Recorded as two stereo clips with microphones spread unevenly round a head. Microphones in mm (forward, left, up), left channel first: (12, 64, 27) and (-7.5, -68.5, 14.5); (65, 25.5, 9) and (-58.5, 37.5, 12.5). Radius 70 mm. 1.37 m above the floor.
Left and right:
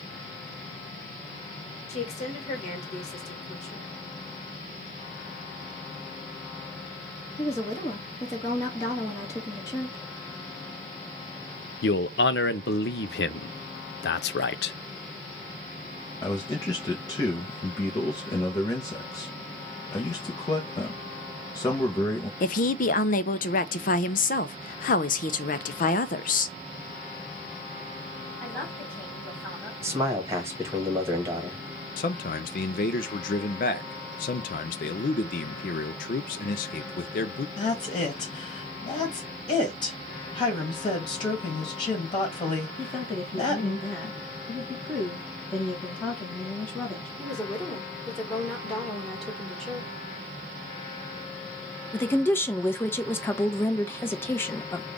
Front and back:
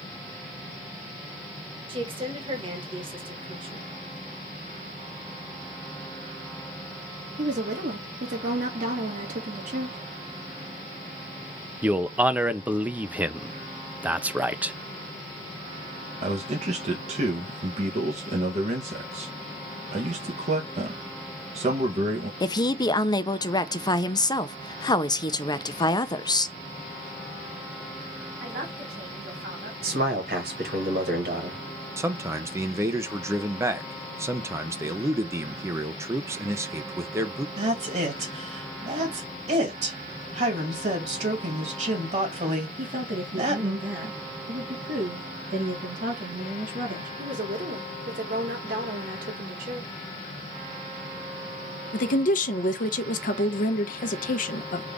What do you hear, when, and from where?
1.9 s a woman speaking: 125° left, 1.4 m
7.4 s a woman speaking: 150° left, 1.7 m
11.8 s a man speaking: 95° left, 0.5 m
16.2 s a man speaking: 145° left, 0.9 m
22.4 s a woman speaking: 50° left, 0.6 m
28.4 s a man speaking: 165° left, 2 m
29.8 s a man speaking: 170° right, 1.5 m
32.0 s a man speaking: 105° left, 0.5 m
37.6 s a woman speaking: 140° left, 2.5 m
42.8 s a woman speaking: 165° left, 1.4 m
47.2 s a woman speaking: 170° left, 1.9 m
51.9 s a woman speaking: 10° left, 0.7 m